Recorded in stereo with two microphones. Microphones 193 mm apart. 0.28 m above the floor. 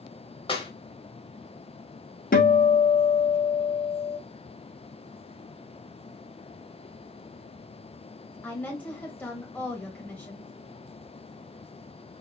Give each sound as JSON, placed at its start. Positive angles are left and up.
{"t": 0.5, "sound": "a clap", "side_deg": 30, "distance_m": 0.8}
{"t": 2.3, "sound": "a guitar", "side_deg": 55, "distance_m": 1.0}
{"t": 8.4, "sound": "a woman speaking", "side_deg": 10, "distance_m": 0.9}